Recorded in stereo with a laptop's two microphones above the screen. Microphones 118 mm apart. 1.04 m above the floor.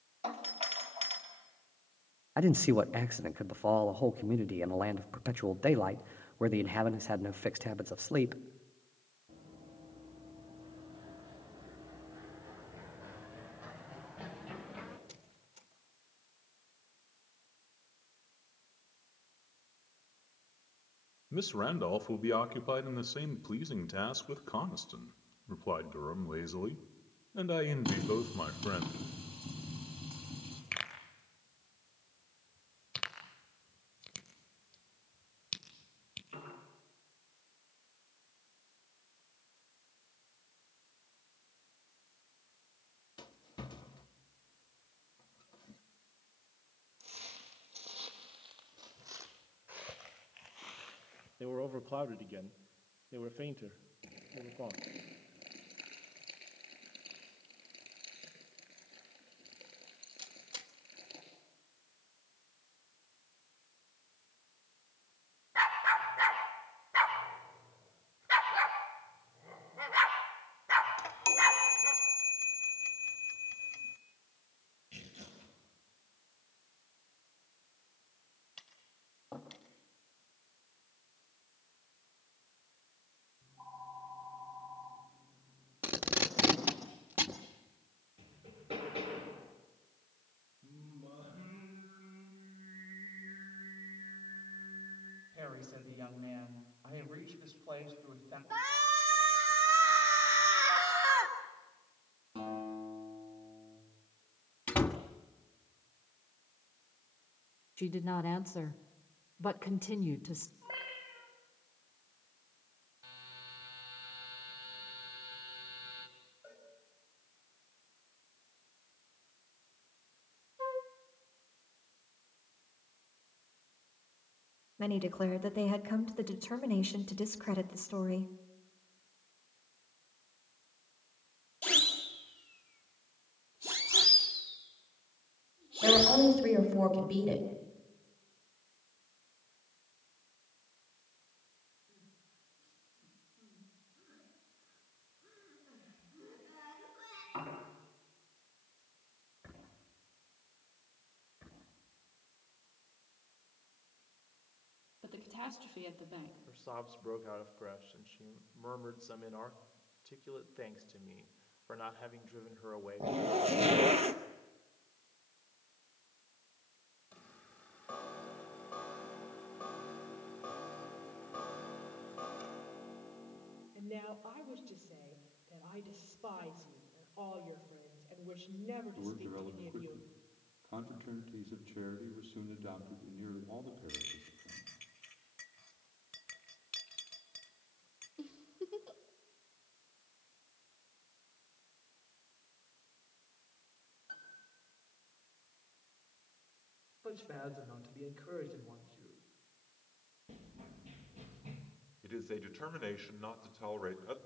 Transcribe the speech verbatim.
I didn't see what accident could befall a whole community in a land of perpetual daylight, where the inhabitants had no fixed habits of sleep. Miss Randolph will be occupied in the same pleasing task with Coniston, replied Durham lazily, and I envy both my friend. They were overclouded again. They were fainter. They were gone. Harry, said the young man, I have reached this place through a thousand... She did not answer, but continued to... Many declared that they had come to the determination to discredit the story. There were only three or four could beat it. The catastrophe at the bank. Her sobs broke out afresh, and she murmured some inarticulate thanks to me for not having driven her away from her. And now I wish to say that I despise you and all your friends, and wish never to speak to any of you. Confraternities of charity were soon adopted in nearly all the parishes of France. Such fads are not to be encouraged in one's youth. It is a determination not to tolerate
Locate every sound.
0.2 s a doorbell: 65° right (ahead or behind), 3 m
2.4 s a man speaking: 20° right (ahead or behind), 0.6 m
9.3 s running footsteps: 60° right (ahead or behind), 6 m; by 15.0 s 5° right (ahead or behind), 6.5 m
15.1 s a squeak: 75° right (ahead or behind), 2.5 m
21.3 s a man speaking: 30° left (ahead or behind), 0.7 m
27.9 s a running tap: 50° right (ahead or behind), 5 m
30.7 s a pop: 10° left (ahead or behind), 3.5 m
36.3 s a piano: 90° right, 7 m
43.2 s a rattle: 40° left (ahead or behind), 0.7 m
47.0 s footsteps: 60° right (ahead or behind), 2.5 m; by 51.3 s 5° left (ahead or behind), 4.5 m
51.4 s a man speaking: 20° right (ahead or behind), 0.6 m
54.0 s crushing: 45° right (ahead or behind), 6 m
60.2 s a camera shutter: 45° right (ahead or behind), 1.2 m
65.5 s a dog barking: 20° right (ahead or behind), 4.5 m
71.0 s a chime: 20° left (ahead or behind), 0.9 m
74.9 s tearing paper: 85° right, 6.5 m
78.6 s tapping: centre (ahead or behind), 6 m
83.4 s a phone ringing: 20° right (ahead or behind), 8 m
85.8 s tape being pulled: 20° right (ahead or behind), 1.9 m
88.2 s hammering: 55° right (ahead or behind), 8.5 m
90.6 s singing: 70° right (ahead or behind), 7 m
95.3 s a woman speaking: 40° right (ahead or behind), 4 m
98.5 s a shout: 30° right (ahead or behind), 2.5 m
102.3 s a guitar: 50° right (ahead or behind), 7.5 m
104.7 s a door slam: 15° left (ahead or behind), 1.5 m
107.8 s a woman speaking: 20° left (ahead or behind), 0.7 m
110.6 s a cat meowing: 40° right (ahead or behind), 6 m
113.0 s a buzzer: 30° right (ahead or behind), 5 m
116.4 s a cowbell: 15° right (ahead or behind), 7 m
120.6 s a flute: 40° right (ahead or behind), 0.7 m
124.8 s a woman speaking: 15° left (ahead or behind), 1.0 m
131.6 s a siren: 15° left (ahead or behind), 2.5 m; by 136.3 s 55° right (ahead or behind), 4 m
135.8 s a woman speaking: centre (ahead or behind), 3.5 m
141.9 s crying: 25° right (ahead or behind), 6 m
147.3 s a piano: 40° right (ahead or behind), 6.5 m
149.4 s a drawer: 15° right (ahead or behind), 8.5 m
155.0 s a woman speaking: 55° right (ahead or behind), 3 m
156.5 s a man speaking: 5° left (ahead or behind), 1.0 m
163.0 s a zipper: 60° right (ahead or behind), 1.0 m
167.1 s a chime: 10° left (ahead or behind), 3 m
173.8 s a woman speaking: 70° right (ahead or behind), 4 m
179.0 s a man speaking: 60° right (ahead or behind), 2.5 m
183.9 s a clink: 5° left (ahead or behind), 2.5 m
188.2 s a giggle: 10° right (ahead or behind), 1.1 m
194.1 s a piano: 55° right (ahead or behind), 8 m
197.0 s a man speaking: 10° right (ahead or behind), 2.5 m
200.3 s running footsteps: 75° right (ahead or behind), 4 m
202.0 s a man speaking: centre (ahead or behind), 1.4 m